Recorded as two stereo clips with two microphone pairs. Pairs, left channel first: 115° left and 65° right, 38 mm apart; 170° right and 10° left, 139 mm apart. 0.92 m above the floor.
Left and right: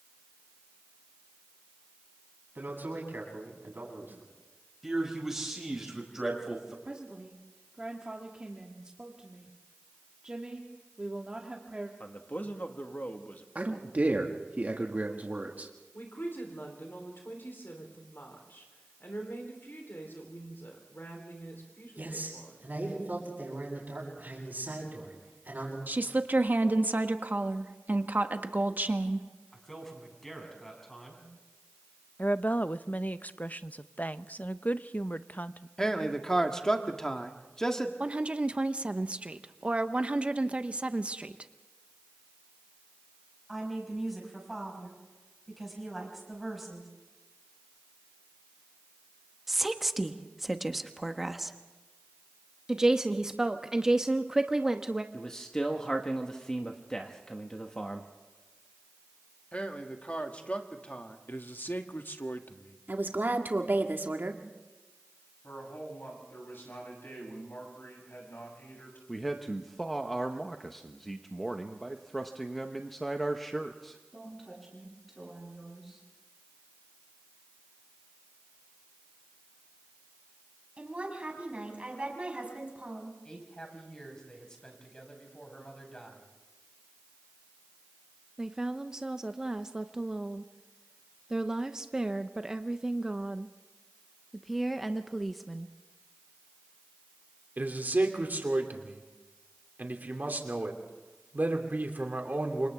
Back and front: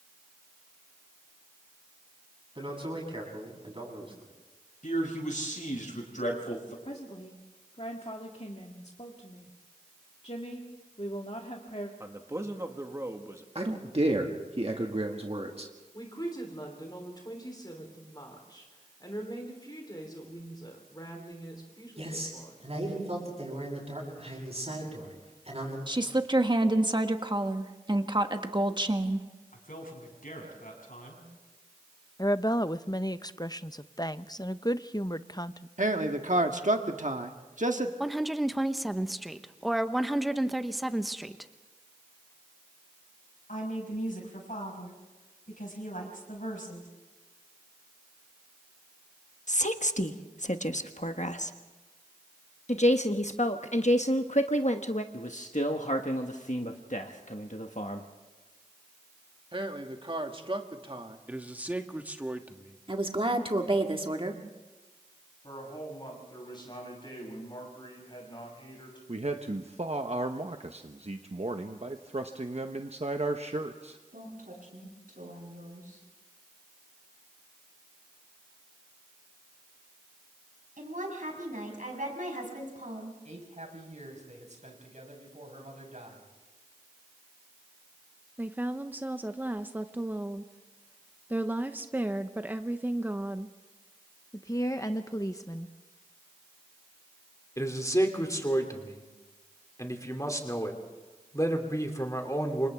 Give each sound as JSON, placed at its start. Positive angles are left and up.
{"t": 2.5, "sound": "a man speaking", "azimuth_deg": -40, "distance_m": 7.5}
{"t": 4.8, "sound": "a man speaking", "azimuth_deg": -145, "distance_m": 5.5}
{"t": 6.8, "sound": "a woman speaking", "azimuth_deg": -130, "distance_m": 1.7}
{"t": 12.0, "sound": "a man speaking", "azimuth_deg": 80, "distance_m": 1.5}
{"t": 13.6, "sound": "a man speaking", "azimuth_deg": -25, "distance_m": 1.8}
{"t": 15.9, "sound": "a woman speaking", "azimuth_deg": 130, "distance_m": 3.5}
{"t": 22.0, "sound": "a man speaking", "azimuth_deg": -30, "distance_m": 8.5}
{"t": 25.9, "sound": "a woman speaking", "azimuth_deg": -40, "distance_m": 1.4}
{"t": 29.5, "sound": "a man speaking", "azimuth_deg": -165, "distance_m": 6.0}
{"t": 32.2, "sound": "a woman speaking", "azimuth_deg": 140, "distance_m": 0.6}
{"t": 35.8, "sound": "a man speaking", "azimuth_deg": 40, "distance_m": 1.4}
{"t": 38.0, "sound": "a woman speaking", "azimuth_deg": -75, "distance_m": 0.9}
{"t": 43.5, "sound": "a woman speaking", "azimuth_deg": -155, "distance_m": 5.0}
{"t": 49.5, "sound": "a woman speaking", "azimuth_deg": -150, "distance_m": 1.2}
{"t": 52.7, "sound": "a woman speaking", "azimuth_deg": -140, "distance_m": 0.9}
{"t": 55.1, "sound": "a man speaking", "azimuth_deg": -175, "distance_m": 1.4}
{"t": 59.5, "sound": "a man speaking", "azimuth_deg": 60, "distance_m": 2.0}
{"t": 61.3, "sound": "a man speaking", "azimuth_deg": 90, "distance_m": 1.5}
{"t": 62.9, "sound": "a woman speaking", "azimuth_deg": -35, "distance_m": 1.8}
{"t": 65.4, "sound": "a man speaking", "azimuth_deg": 135, "distance_m": 7.5}
{"t": 69.1, "sound": "a man speaking", "azimuth_deg": 30, "distance_m": 0.9}
{"t": 74.1, "sound": "a woman speaking", "azimuth_deg": 20, "distance_m": 9.5}
{"t": 80.8, "sound": "a woman speaking", "azimuth_deg": -10, "distance_m": 5.5}
{"t": 83.2, "sound": "a man speaking", "azimuth_deg": 40, "distance_m": 5.0}
{"t": 88.4, "sound": "a woman speaking", "azimuth_deg": -35, "distance_m": 0.7}
{"t": 94.3, "sound": "a woman speaking", "azimuth_deg": -155, "distance_m": 0.8}
{"t": 97.6, "sound": "a man speaking", "azimuth_deg": -100, "distance_m": 2.5}